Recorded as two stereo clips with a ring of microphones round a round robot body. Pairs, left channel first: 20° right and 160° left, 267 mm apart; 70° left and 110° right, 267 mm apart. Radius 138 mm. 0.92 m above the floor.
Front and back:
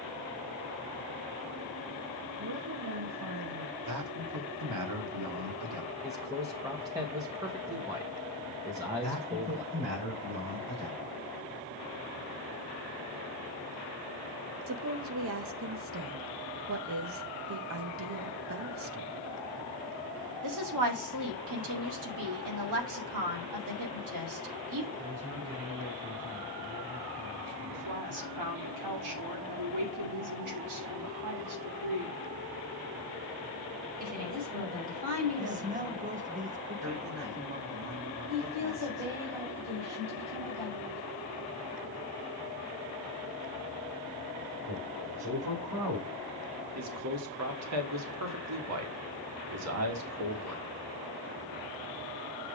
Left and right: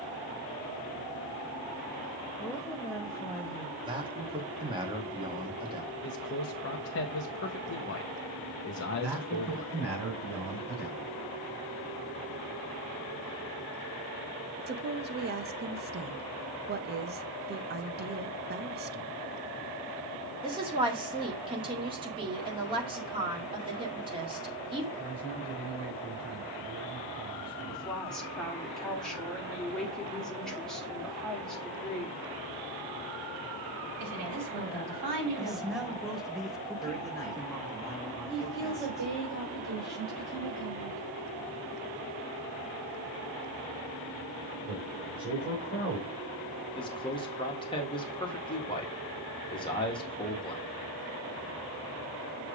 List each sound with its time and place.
2.4 s a woman speaking: 155° left, 1.0 m
3.9 s a man speaking: 175° left, 1.4 m
6.0 s a man speaking: 85° left, 0.9 m
9.0 s a man speaking: 145° right, 4.5 m
14.7 s a woman speaking: 165° right, 0.8 m
20.4 s a woman speaking: 175° left, 1.8 m
25.0 s a man speaking: 170° right, 4.5 m
27.7 s a woman speaking: 155° left, 1.7 m
34.0 s a woman speaking: 145° right, 3 m
35.4 s a man speaking: 160° left, 0.9 m
36.8 s a man speaking: straight behind, 3.5 m
38.3 s a woman speaking: 170° right, 3.5 m
44.7 s a man speaking: 160° right, 3.5 m
46.8 s a man speaking: 140° left, 1.5 m